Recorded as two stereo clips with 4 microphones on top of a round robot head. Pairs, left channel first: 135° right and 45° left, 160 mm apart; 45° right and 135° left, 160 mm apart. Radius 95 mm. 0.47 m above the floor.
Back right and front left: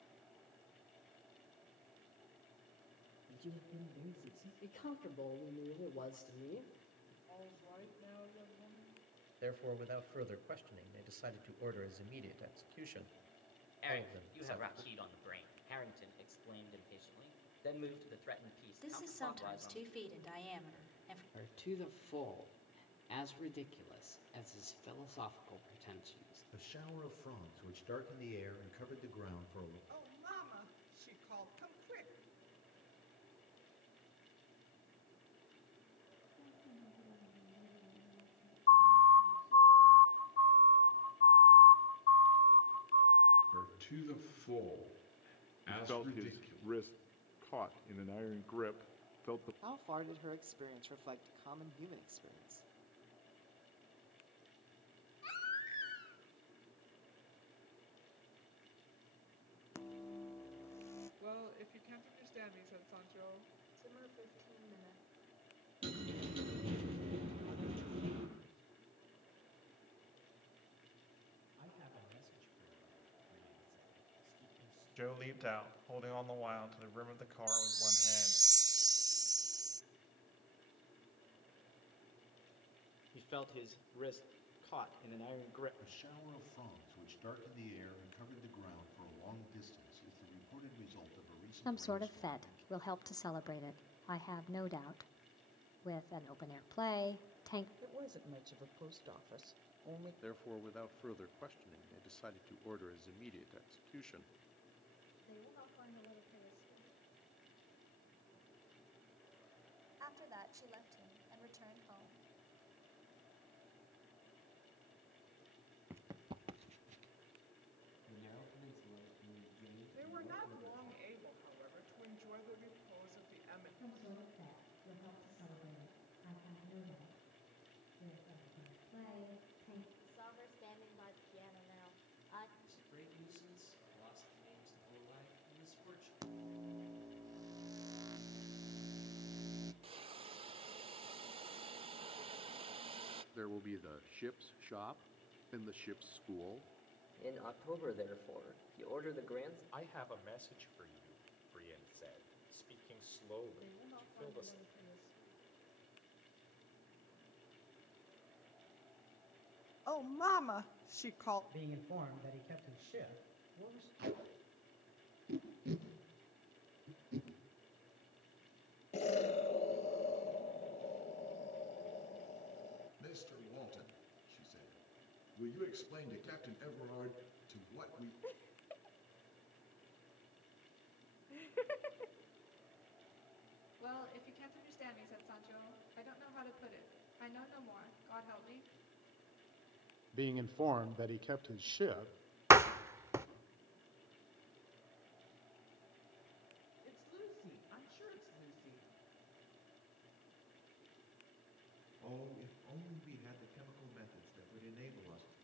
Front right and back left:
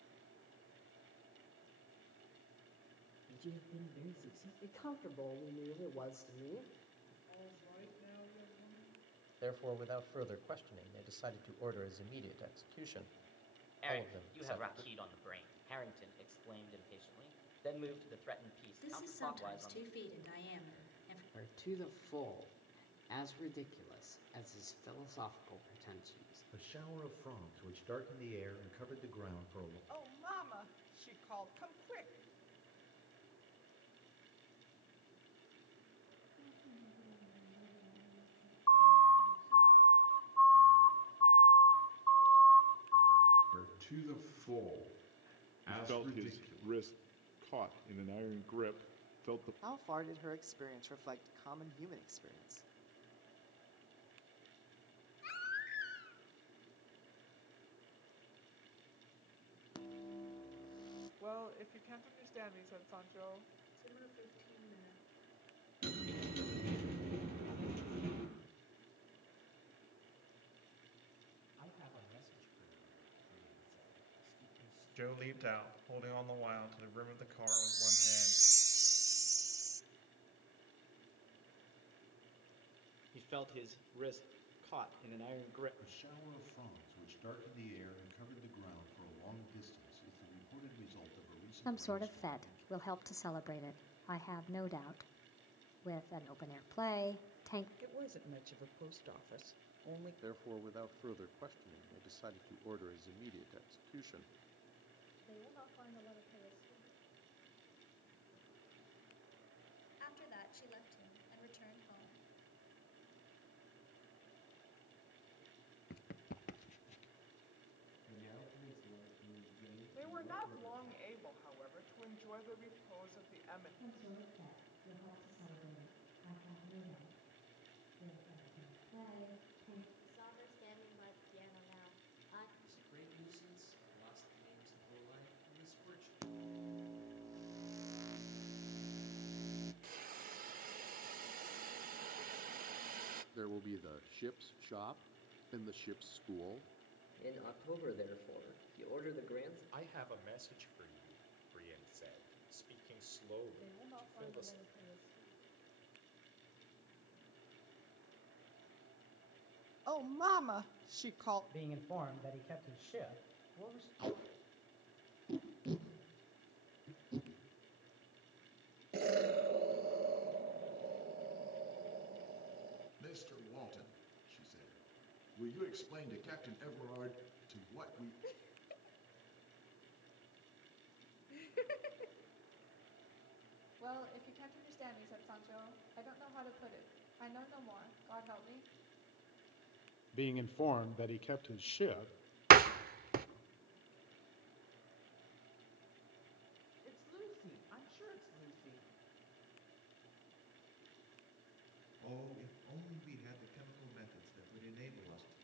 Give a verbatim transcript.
And you have been very successfully comfortable, we knew it was to me. All's right now, young woman? Therefore, without further questioning, they decided to order his immediate execution. Eric, All of them, you have Rakheed on the brain, Harrington exclaimed impatiently, then moved to the threatened piece. This is sometimes two feet in diameter. Or to the full, as ridiculous as his philosophical pretensions. A shower of frogs which darkened the air and covered the ground for a while. Oh, Mama, she called, come quick. To the full. He felt his wrist caught in an iron grip. Felt the How far did her experience reflect common human experience? Well, if you can't understand me, said Sancho. Simmer fifteen minutes. I have a message for you, Brienne said, speaking. Joe leaped out, holding on the while to the rim of the car with one hand. He felt his wrist caught in an iron grip. A shower of frogs which darkened the air and covered the ground for a long distance is the reported result of a recent... Some sort of fete will help to celebrate it, I have no doubt. With an open-air play, tank... It wasn't much of a post office, only... Therefore, without further questioning, they decided to order his immediate execution. After that, she left him and returned home. The narrow peninsula in James... They were not long able, however, to enjoy the repose of the eminent. Some sort of fete will help to celebrate it, I have no doubt. With a play, tank... Saw her standing by the piano now. I... It's a great nuisance. I lost the maid to low life and misfortune. There will be the ship's shop and the ship's school. In October, therefore, he ordered the grants. I have a message for you, Brienne said, speaking slowly to fill the... Oh, Mama, she called. Being informed that he kept his ship, what was... Mister Walton, she said, will you explain to Captain Everard to what we... Well, if you can't understand me, said Sancho, I don't know how to put it. I know no more. God help me. Being informed that he kept his ship... It's Lucy. I'm sure it's Lucy. Oh, if only we had the chemical methods that would enable us to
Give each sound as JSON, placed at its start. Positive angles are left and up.
{"t": 3.3, "sound": "a man speaking", "azimuth_deg": 105, "distance_m": 9.0}
{"t": 4.6, "sound": "a man speaking", "azimuth_deg": -115, "distance_m": 2.0}
{"t": 7.3, "sound": "a woman speaking", "azimuth_deg": -75, "distance_m": 3.0}
{"t": 9.4, "sound": "a man speaking", "azimuth_deg": 70, "distance_m": 2.5}
{"t": 13.8, "sound": "a man speaking", "azimuth_deg": -130, "distance_m": 3.0}
{"t": 18.8, "sound": "a woman speaking", "azimuth_deg": -50, "distance_m": 2.5}
{"t": 21.3, "sound": "a man speaking", "azimuth_deg": -105, "distance_m": 1.8}
{"t": 26.5, "sound": "a man speaking", "azimuth_deg": -145, "distance_m": 3.0}
{"t": 29.9, "sound": "a woman speaking", "azimuth_deg": 55, "distance_m": 3.0}
{"t": 36.4, "sound": "a woman speaking", "azimuth_deg": 180, "distance_m": 5.5}
{"t": 38.7, "sound": "a siren", "azimuth_deg": -115, "distance_m": 3.0}
{"t": 43.5, "sound": "a man speaking", "azimuth_deg": -155, "distance_m": 6.5}
{"t": 45.7, "sound": "a man speaking", "azimuth_deg": 150, "distance_m": 0.9}
{"t": 49.6, "sound": "a man speaking", "azimuth_deg": 80, "distance_m": 1.2}
{"t": 55.2, "sound": "a baby crying", "azimuth_deg": -75, "distance_m": 3.0}
{"t": 59.8, "sound": "a microwave", "azimuth_deg": -75, "distance_m": 0.9}
{"t": 61.2, "sound": "a woman speaking", "azimuth_deg": 60, "distance_m": 2.0}
{"t": 63.8, "sound": "a woman speaking", "azimuth_deg": -25, "distance_m": 2.5}
{"t": 65.8, "sound": "a bell", "azimuth_deg": 105, "distance_m": 6.5}
{"t": 71.6, "sound": "a man speaking", "azimuth_deg": 105, "distance_m": 9.0}
{"t": 75.0, "sound": "a man speaking", "azimuth_deg": 135, "distance_m": 2.5}
{"t": 77.5, "sound": "a chime", "azimuth_deg": 85, "distance_m": 0.6}
{"t": 83.1, "sound": "a man speaking", "azimuth_deg": 175, "distance_m": 1.8}
{"t": 85.8, "sound": "a man speaking", "azimuth_deg": -95, "distance_m": 4.5}
{"t": 91.7, "sound": "a woman speaking", "azimuth_deg": -95, "distance_m": 1.1}
{"t": 97.8, "sound": "a woman speaking", "azimuth_deg": 110, "distance_m": 1.7}
{"t": 100.2, "sound": "a man speaking", "azimuth_deg": 145, "distance_m": 0.9}
{"t": 105.2, "sound": "a woman speaking", "azimuth_deg": -130, "distance_m": 3.5}
{"t": 110.0, "sound": "a woman speaking", "azimuth_deg": -25, "distance_m": 2.5}
{"t": 115.9, "sound": "running footsteps", "azimuth_deg": -30, "distance_m": 0.6}
{"t": 118.1, "sound": "a man speaking", "azimuth_deg": -95, "distance_m": 5.5}
{"t": 120.0, "sound": "a woman speaking", "azimuth_deg": 35, "distance_m": 3.5}
{"t": 123.8, "sound": "a woman speaking", "azimuth_deg": -170, "distance_m": 9.5}
{"t": 130.0, "sound": "a woman speaking", "azimuth_deg": -90, "distance_m": 2.5}
{"t": 132.6, "sound": "a man speaking", "azimuth_deg": 180, "distance_m": 8.0}
{"t": 136.2, "sound": "a microwave", "azimuth_deg": 90, "distance_m": 1.1}
{"t": 139.8, "sound": "a hiss", "azimuth_deg": 100, "distance_m": 0.9}
{"t": 143.3, "sound": "a man speaking", "azimuth_deg": 120, "distance_m": 0.9}
{"t": 147.2, "sound": "a man speaking", "azimuth_deg": -60, "distance_m": 2.5}
{"t": 149.7, "sound": "a man speaking", "azimuth_deg": 145, "distance_m": 2.5}
{"t": 153.5, "sound": "a woman speaking", "azimuth_deg": -145, "distance_m": 3.5}
{"t": 159.9, "sound": "a woman speaking", "azimuth_deg": 170, "distance_m": 0.9}
{"t": 161.5, "sound": "a man speaking", "azimuth_deg": 50, "distance_m": 2.5}
{"t": 164.0, "sound": "tape being pulled", "azimuth_deg": 70, "distance_m": 4.5}
{"t": 168.9, "sound": "an explosion", "azimuth_deg": 170, "distance_m": 0.6}
{"t": 173.0, "sound": "a man speaking", "azimuth_deg": -135, "distance_m": 6.5}
{"t": 178.2, "sound": "laughter", "azimuth_deg": -60, "distance_m": 1.8}
{"t": 183.8, "sound": "a woman speaking", "azimuth_deg": -160, "distance_m": 3.5}
{"t": 190.1, "sound": "a man speaking", "azimuth_deg": -5, "distance_m": 1.1}
{"t": 192.5, "sound": "a door slam", "azimuth_deg": 120, "distance_m": 1.0}
{"t": 196.8, "sound": "a woman speaking", "azimuth_deg": -140, "distance_m": 3.0}
{"t": 202.0, "sound": "a man speaking", "azimuth_deg": 125, "distance_m": 8.0}